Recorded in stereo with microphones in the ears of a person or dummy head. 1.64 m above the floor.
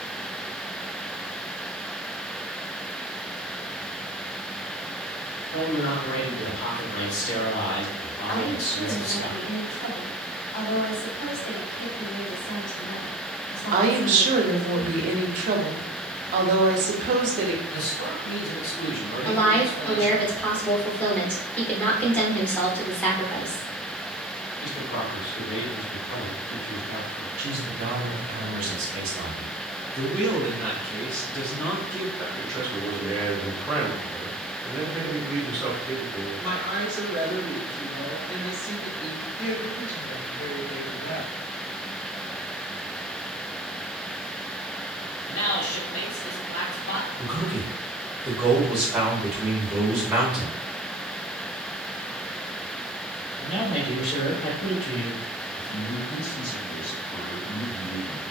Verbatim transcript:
When you're operating with a pocket light sterilized, all expensive stuff. Although I suppose they take away the sense of I am sure there won't be any trouble. Although I suppose that it the struck needs an exclusion. Alive, aware of its possible fulfillment, he could not condemn himself to the sacrifice. Mister Crocker surveyed Mister Cullen features back for she's the daughter of cameras and space logging. The will, in that case, does not give back. The trust me wasn't added in crime. And then how do you believe yourself capable? My eyes are rather weak, you know, and they seem to be prepared to push back very big and back. Now, shipmates, this black spot. Cookie. The gold was found between Rose Mountain. Now, my dear sir, I put it to you. If you would please consider this a quarter, you would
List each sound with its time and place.
5.5 s a man speaking: 60° left (ahead or behind), 1.3 m
8.3 s a woman speaking: 50° left (ahead or behind), 1.7 m
13.7 s a woman speaking: 45° right (ahead or behind), 0.6 m
17.7 s a man speaking: 70° left (ahead or behind), 1.4 m
19.2 s a woman speaking: 5° left (ahead or behind), 0.8 m
24.6 s a man speaking: 60° left (ahead or behind), 1.1 m
27.4 s a man speaking: 45° right (ahead or behind), 0.6 m
29.9 s a man speaking: 10° left (ahead or behind), 0.5 m
32.2 s a man speaking: centre (ahead or behind), 0.9 m
36.4 s a woman speaking: 5° right (ahead or behind), 1.2 m
39.4 s a woman speaking: 60° left (ahead or behind), 1.7 m
45.3 s a man speaking: 75° left (ahead or behind), 1.1 m
47.2 s a man speaking: 5° right (ahead or behind), 0.9 m
53.4 s a man speaking: 60° left (ahead or behind), 1.2 m
55.5 s a man speaking: 65° left (ahead or behind), 1.1 m